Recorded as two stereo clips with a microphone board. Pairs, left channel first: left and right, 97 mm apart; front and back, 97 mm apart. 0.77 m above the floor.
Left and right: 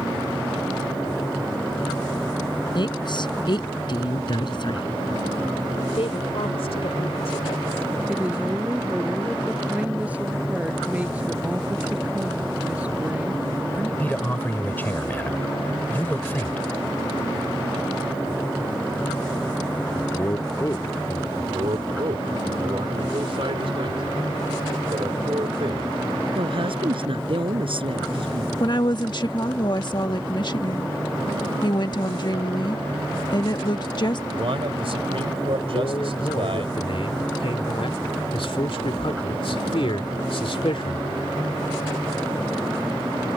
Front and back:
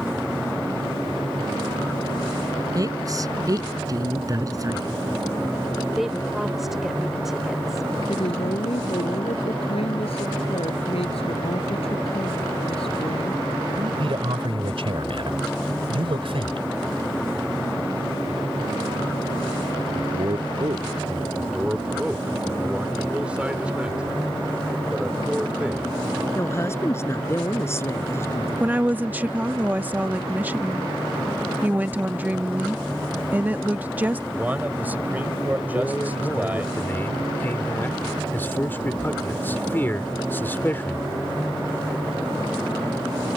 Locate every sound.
2.8 s a woman speaking: 130° left
6.0 s a woman speaking: 95° left
8.1 s a woman speaking: 15° right
13.7 s a man speaking: 160° left
19.9 s a man speaking: 150° left
21.4 s a man speaking: 105° right
26.4 s a woman speaking: 65° right
28.6 s a woman speaking: 110° left
34.3 s a man speaking: 110° right
35.7 s a man speaking: 70° left